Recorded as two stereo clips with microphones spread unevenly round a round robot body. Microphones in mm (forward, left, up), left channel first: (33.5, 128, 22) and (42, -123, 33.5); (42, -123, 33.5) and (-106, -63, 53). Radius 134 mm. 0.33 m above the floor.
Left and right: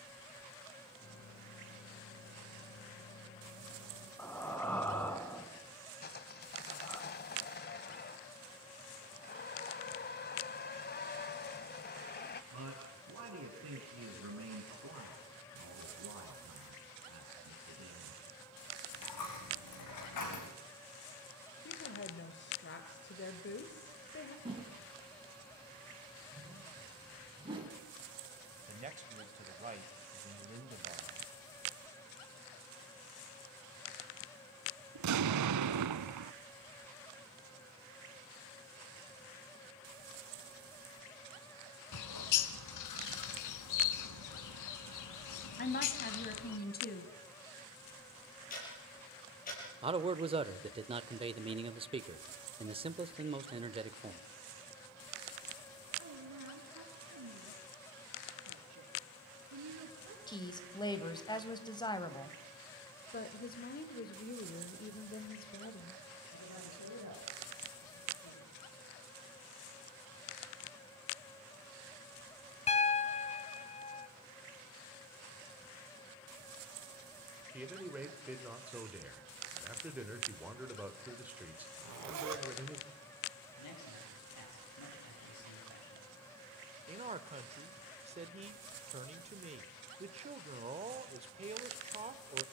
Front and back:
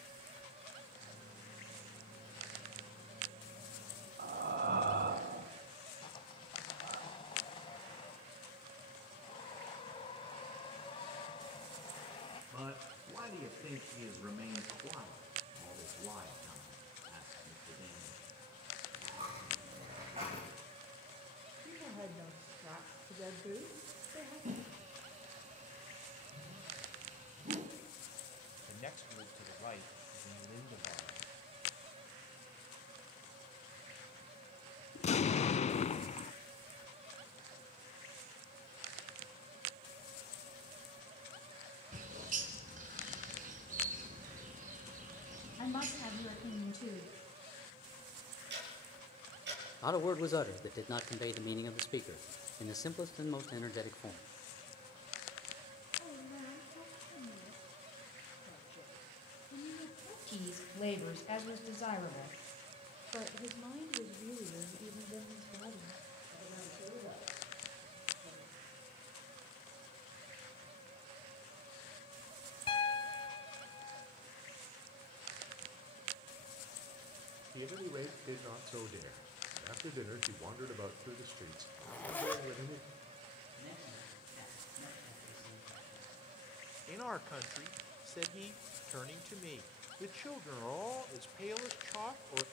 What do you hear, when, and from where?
1.0 s a microwave: 40° left, 9.5 m
4.2 s breathing: 175° left, 1.0 m
6.0 s sawing: 40° left, 1.0 m
12.5 s a man speaking: 125° right, 4.5 m
18.9 s a dropped coin: 90° left, 7 m
21.6 s a woman speaking: 80° left, 1.6 m
24.4 s a whoosh: 160° right, 2.5 m
28.7 s a man speaking: 30° right, 2.0 m
35.0 s an explosion: 75° right, 0.5 m
41.9 s a bird: 100° left, 1.4 m
45.6 s a woman speaking: 45° left, 2 m
48.5 s ticking: 155° left, 6.5 m
49.8 s a man speaking: 40° right, 0.9 m
56.0 s a woman speaking: 65° right, 5.5 m
60.3 s a woman speaking: 25° left, 2 m
63.1 s a woman speaking: 65° left, 1.4 m
66.3 s a woman speaking: 95° left, 7.5 m
72.7 s a piano: 35° left, 0.8 m
77.5 s a man speaking: 170° right, 1.5 m
81.8 s a zipper: 100° right, 3 m
83.6 s a man speaking: 110° left, 9 m
86.9 s a man speaking: 95° right, 1.1 m